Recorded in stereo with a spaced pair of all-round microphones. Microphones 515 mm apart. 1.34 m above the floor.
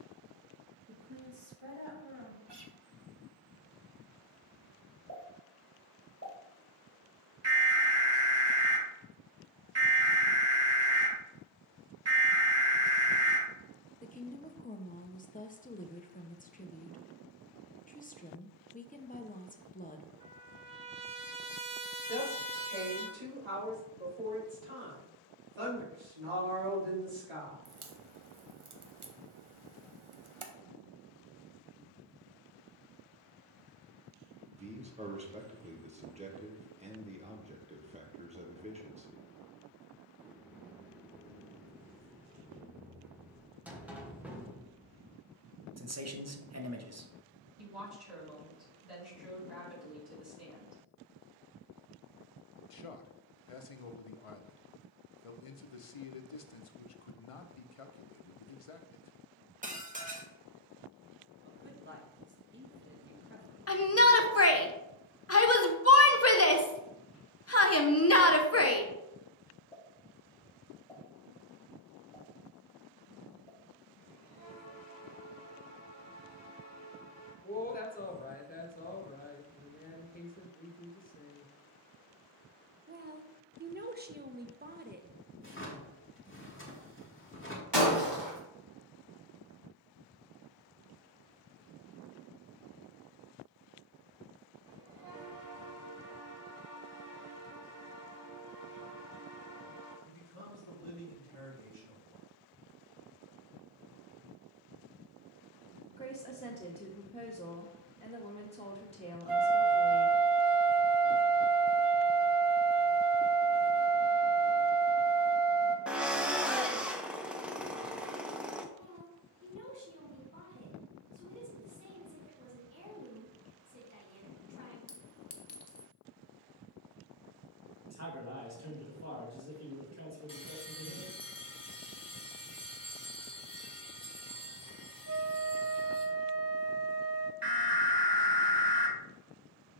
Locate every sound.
0.9 s a woman speaking: 40° right (ahead or behind), 2 m; by 2.4 s 65° right (ahead or behind), 3.5 m
2.5 s a guitar: 50° right (ahead or behind), 0.9 m
5.1 s a pop: 25° left (ahead or behind), 2.0 m
7.4 s an alarm: 55° right (ahead or behind), 3 m
14.0 s a woman speaking: 15° left (ahead or behind), 0.7 m
20.2 s a trumpet: 10° right (ahead or behind), 1.1 m
22.1 s a woman speaking: 60° right (ahead or behind), 3 m
27.6 s a crack: 70° right (ahead or behind), 0.8 m
34.5 s a man speaking: 15° right (ahead or behind), 1.3 m
40.2 s a sliding door: 5° right (ahead or behind), 1.2 m
45.8 s a man speaking: 30° right (ahead or behind), 0.9 m
47.6 s a woman speaking: 70° right (ahead or behind), 3.5 m
52.7 s a man speaking: 90° left, 0.7 m
59.6 s dishes clattering: 15° right (ahead or behind), 1.4 m
61.4 s a man speaking: 20° right (ahead or behind), 1.3 m
63.7 s a shout: 30° left (ahead or behind), 0.9 m
69.7 s a pop: 5° left (ahead or behind), 2.5 m
74.0 s a bell: 30° left (ahead or behind), 1.5 m
77.4 s a woman speaking: 15° left (ahead or behind), 1.3 m
82.9 s a woman speaking: 20° right (ahead or behind), 0.7 m
85.4 s a drawer: 25° left (ahead or behind), 1.4 m
87.7 s breaking glass: 50° right (ahead or behind), 2.5 m
94.7 s a bell: 50° right (ahead or behind), 2 m
100.0 s a man speaking: 70° right (ahead or behind), 3 m
106.0 s a woman speaking: 10° left (ahead or behind), 0.9 m
109.3 s a flute: 80° right, 0.8 m
115.9 s a drill: centre (ahead or behind), 0.7 m
118.8 s a woman speaking: 35° right (ahead or behind), 3 m
124.9 s a clink: 50° left (ahead or behind), 0.8 m
127.9 s a man speaking: 30° right (ahead or behind), 2.5 m
130.3 s a bell: 10° left (ahead or behind), 1.1 m
135.1 s a flute: 30° right (ahead or behind), 0.6 m
137.4 s an alarm: centre (ahead or behind), 3 m